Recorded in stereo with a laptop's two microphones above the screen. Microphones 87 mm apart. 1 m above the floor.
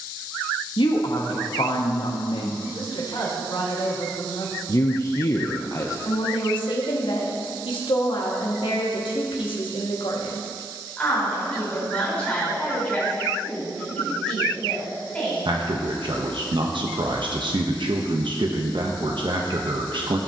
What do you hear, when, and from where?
0.8 s a woman speaking: 75° left (ahead or behind), 1.0 m
2.7 s a woman speaking: 80° left, 3 m
4.7 s a man speaking: 40° left (ahead or behind), 0.6 m
6.0 s a woman speaking: 75° left (ahead or behind), 1.6 m
11.0 s a woman speaking: 15° left (ahead or behind), 3 m
15.4 s a man speaking: 70° right (ahead or behind), 0.8 m